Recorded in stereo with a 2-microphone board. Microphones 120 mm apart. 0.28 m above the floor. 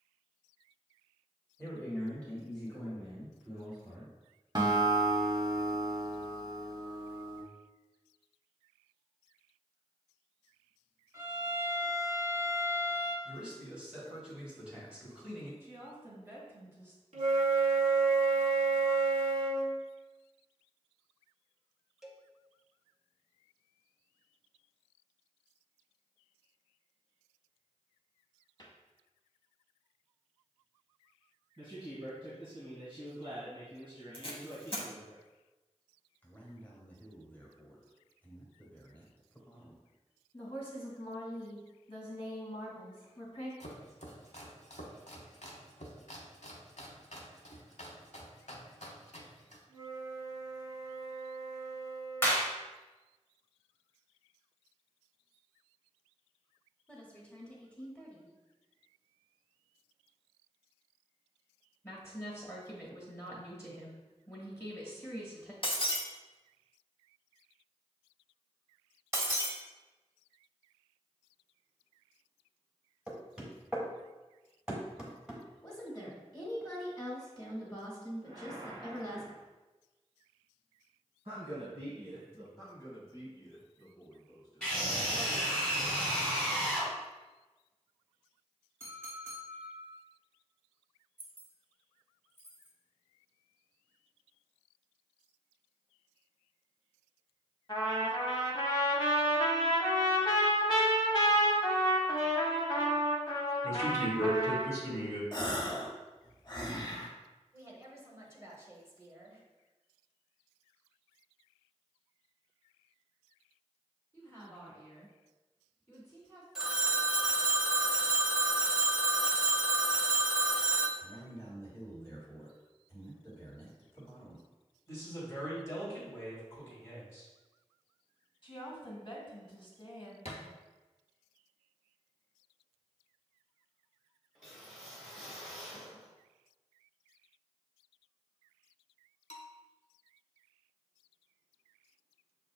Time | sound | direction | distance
1.6 | a man speaking | 20° left (ahead or behind) | 1.6 m
4.5 | a guitar | 35° right (ahead or behind) | 0.6 m
11.1 | a violin | 30° right (ahead or behind) | 0.7 m
13.2 | a man speaking | 10° right (ahead or behind) | 1.4 m
15.6 | a woman speaking | 20° right (ahead or behind) | 1.3 m
17.1 | a flute | 80° right | 0.6 m
22.0 | a cowbell | 5° right (ahead or behind) | 0.6 m
28.6 | a cupboard door | 35° left (ahead or behind) | 1.1 m
31.6 | a man speaking | 40° right (ahead or behind) | 1.9 m
34.1 | tape being pulled | 50° left (ahead or behind) | 0.8 m
36.2 | a man speaking | 15° left (ahead or behind) | 1.0 m
40.3 | a woman speaking | 50° left (ahead or behind) | 1.8 m
43.6 | chopping | 70° left (ahead or behind) | 0.7 m
49.7 | a flute | 35° right (ahead or behind) | 0.9 m
52.2 | a clap | 20° left (ahead or behind) | 0.9 m
56.9 | a woman speaking | 10° left (ahead or behind) | 0.9 m
61.8 | a woman speaking | 20° left (ahead or behind) | 1.5 m
65.6 | breaking glass | 45° left (ahead or behind) | 0.6 m
69.1 | breaking glass | 20° right (ahead or behind) | 0.7 m
73.1 | knocking | 5° right (ahead or behind) | 0.9 m
75.6 | a woman speaking | 35° left (ahead or behind) | 1.4 m
78.2 | a whoosh | 40° right (ahead or behind) | 1.7 m
81.2 | a man speaking | 50° right (ahead or behind) | 1.9 m
82.6 | a man speaking | 35° left (ahead or behind) | 1.3 m
84.6 | a scream | 5° left (ahead or behind) | 1.9 m
88.8 | a clink | 20° right (ahead or behind) | 1.8 m
91.2 | keys jangling | 20° left (ahead or behind) | 0.9 m
97.7 | a trumpet | 40° left (ahead or behind) | 0.9 m
103.6 | a man speaking | 25° left (ahead or behind) | 1.3 m
105.3 | a gasp | 35° left (ahead or behind) | 0.6 m
107.5 | a woman speaking | 25° right (ahead or behind) | 0.9 m
114.1 | a woman speaking | 20° left (ahead or behind) | 1.8 m
116.5 | a phone ringing | 5° right (ahead or behind) | 0.6 m
121.0 | a man speaking | 20° left (ahead or behind) | 1.7 m
124.9 | a man speaking | 25° left (ahead or behind) | 1.5 m
128.4 | a woman speaking | 40° left (ahead or behind) | 1.9 m
130.2 | a thud | 65° left (ahead or behind) | 1.2 m
134.3 | a whoosh | 5° left (ahead or behind) | 1.5 m
139.3 | a bell | 75° left (ahead or behind) | 0.6 m